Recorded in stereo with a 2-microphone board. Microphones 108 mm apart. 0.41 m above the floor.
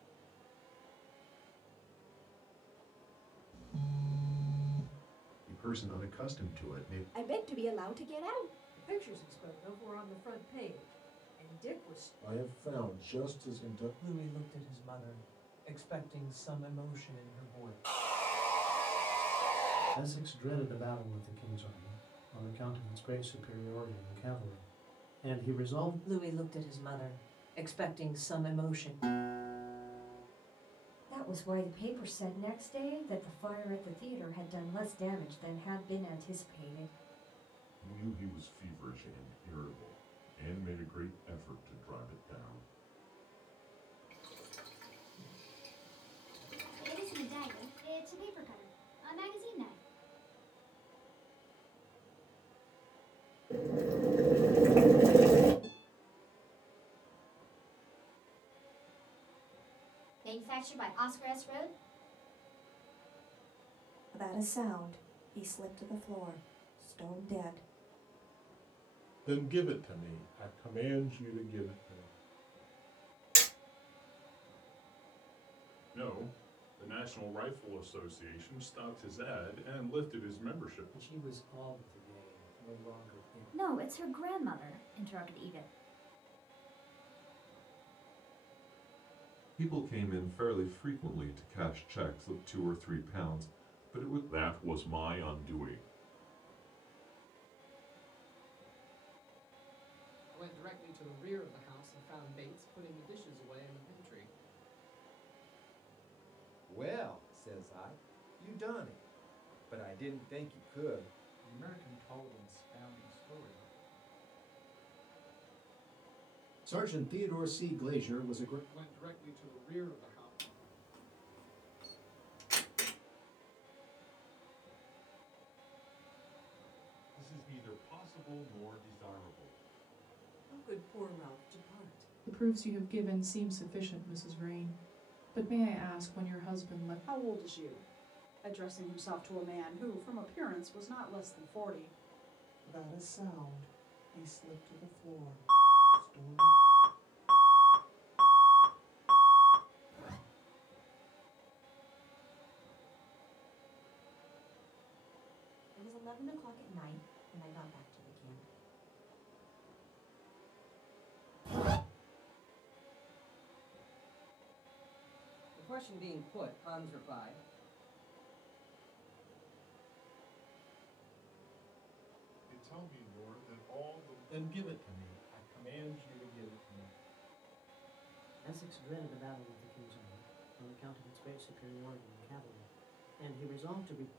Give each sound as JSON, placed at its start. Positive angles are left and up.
{"t": 3.5, "sound": "a phone buzzing", "side_deg": -75, "distance_m": 0.8}
{"t": 5.5, "sound": "a man speaking", "side_deg": 10, "distance_m": 1.9}
{"t": 7.1, "sound": "a woman speaking", "side_deg": 0, "distance_m": 0.8}
{"t": 8.8, "sound": "a woman speaking", "side_deg": 20, "distance_m": 1.0}
{"t": 12.2, "sound": "a man speaking", "side_deg": 45, "distance_m": 1.9}
{"t": 14.0, "sound": "a woman speaking", "side_deg": 30, "distance_m": 2.0}
{"t": 17.8, "sound": "sawing", "side_deg": 15, "distance_m": 0.6}
{"t": 19.9, "sound": "a man speaking", "side_deg": 45, "distance_m": 1.1}
{"t": 26.1, "sound": "a woman speaking", "side_deg": 10, "distance_m": 1.1}
{"t": 29.0, "sound": "a guitar", "side_deg": 50, "distance_m": 2.0}
{"t": 31.1, "sound": "a woman speaking", "side_deg": 45, "distance_m": 1.5}
{"t": 37.8, "sound": "a man speaking", "side_deg": -20, "distance_m": 1.6}
{"t": 44.1, "sound": "boiling", "side_deg": 20, "distance_m": 2.0}
{"t": 46.8, "sound": "a woman speaking", "side_deg": -40, "distance_m": 1.2}
{"t": 53.5, "sound": "boiling", "side_deg": -25, "distance_m": 0.7}
{"t": 55.6, "sound": "a guitar", "side_deg": 50, "distance_m": 1.4}
{"t": 60.2, "sound": "a woman speaking", "side_deg": 30, "distance_m": 1.9}
{"t": 64.1, "sound": "a woman speaking", "side_deg": -20, "distance_m": 1.1}
{"t": 69.3, "sound": "a man speaking", "side_deg": 10, "distance_m": 0.9}
{"t": 73.3, "sound": "hammering", "side_deg": 25, "distance_m": 1.9}
{"t": 75.9, "sound": "a man speaking", "side_deg": -5, "distance_m": 1.7}
{"t": 80.9, "sound": "a man speaking", "side_deg": -35, "distance_m": 1.4}
{"t": 83.5, "sound": "a woman speaking", "side_deg": -20, "distance_m": 0.8}
{"t": 89.6, "sound": "a man speaking", "side_deg": 5, "distance_m": 1.3}
{"t": 94.3, "sound": "a man speaking", "side_deg": -20, "distance_m": 0.8}
{"t": 100.3, "sound": "a man speaking", "side_deg": -20, "distance_m": 1.2}
{"t": 106.7, "sound": "a man speaking", "side_deg": 0, "distance_m": 0.9}
{"t": 111.4, "sound": "a man speaking", "side_deg": 20, "distance_m": 2.0}
{"t": 116.7, "sound": "a man speaking", "side_deg": -45, "distance_m": 1.2}
{"t": 118.7, "sound": "a man speaking", "side_deg": 20, "distance_m": 1.6}
{"t": 120.4, "sound": "a camera shutter", "side_deg": 30, "distance_m": 1.3}
{"t": 127.2, "sound": "a man speaking", "side_deg": 25, "distance_m": 2.5}
{"t": 130.5, "sound": "a woman speaking", "side_deg": 20, "distance_m": 0.9}
{"t": 132.3, "sound": "a woman speaking", "side_deg": -10, "distance_m": 1.2}
{"t": 137.1, "sound": "a woman speaking", "side_deg": -5, "distance_m": 1.2}
{"t": 142.7, "sound": "a woman speaking", "side_deg": 10, "distance_m": 2.0}
{"t": 145.5, "sound": "an alarm", "side_deg": -10, "distance_m": 1.1}
{"t": 149.9, "sound": "a zipper", "side_deg": 5, "distance_m": 1.8}
{"t": 155.8, "sound": "a woman speaking", "side_deg": 25, "distance_m": 0.9}
{"t": 161.4, "sound": "a zipper", "side_deg": -50, "distance_m": 0.7}
{"t": 165.6, "sound": "a man speaking", "side_deg": 55, "distance_m": 1.5}
{"t": 172.5, "sound": "a man speaking", "side_deg": 35, "distance_m": 2.0}
{"t": 174.3, "sound": "a man speaking", "side_deg": 5, "distance_m": 2.0}
{"t": 178.4, "sound": "a man speaking", "side_deg": -20, "distance_m": 0.9}